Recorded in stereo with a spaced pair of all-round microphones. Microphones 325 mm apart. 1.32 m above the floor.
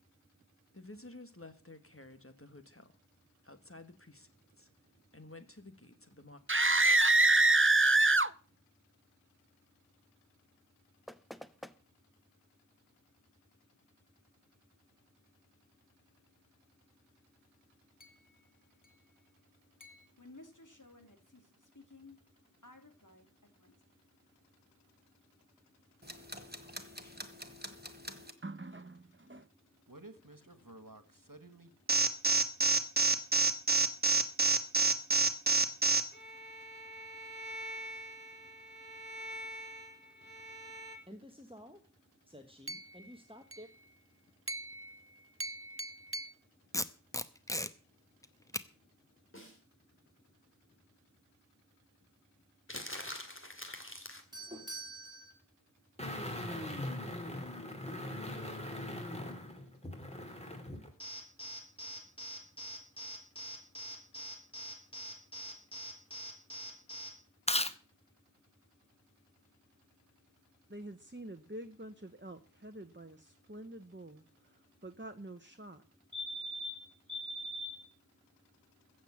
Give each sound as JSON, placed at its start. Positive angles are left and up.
{"t": 0.7, "sound": "a woman speaking", "side_deg": 40, "distance_m": 1.5}
{"t": 6.5, "sound": "a scream", "side_deg": -40, "distance_m": 0.6}
{"t": 11.1, "sound": "knocking", "side_deg": 0, "distance_m": 0.6}
{"t": 18.0, "sound": "a clink", "side_deg": 65, "distance_m": 1.8}
{"t": 20.2, "sound": "a woman speaking", "side_deg": 65, "distance_m": 2.5}
{"t": 26.0, "sound": "ticking", "side_deg": -30, "distance_m": 1.6}
{"t": 28.4, "sound": "a running tap", "side_deg": -35, "distance_m": 0.7}
{"t": 29.9, "sound": "a man speaking", "side_deg": -80, "distance_m": 1.6}
{"t": 31.9, "sound": "an alarm", "side_deg": -30, "distance_m": 1.3}
{"t": 36.1, "sound": "a violin", "side_deg": 30, "distance_m": 2.5}
{"t": 41.1, "sound": "a man speaking", "side_deg": -15, "distance_m": 1.3}
{"t": 42.7, "sound": "a clink", "side_deg": -40, "distance_m": 0.6}
{"t": 46.7, "sound": "tape being pulled", "side_deg": 10, "distance_m": 0.8}
{"t": 49.3, "sound": "a snare drum", "side_deg": 40, "distance_m": 4.5}
{"t": 52.7, "sound": "crumpling", "side_deg": 40, "distance_m": 2.0}
{"t": 54.3, "sound": "a doorbell", "side_deg": -10, "distance_m": 5.0}
{"t": 56.0, "sound": "a drill", "side_deg": 20, "distance_m": 3.0}
{"t": 61.0, "sound": "an alarm", "side_deg": 15, "distance_m": 4.0}
{"t": 67.5, "sound": "chewing", "side_deg": 20, "distance_m": 0.8}
{"t": 70.7, "sound": "a woman speaking", "side_deg": -35, "distance_m": 0.8}
{"t": 76.1, "sound": "a fire alarm", "side_deg": 0, "distance_m": 7.0}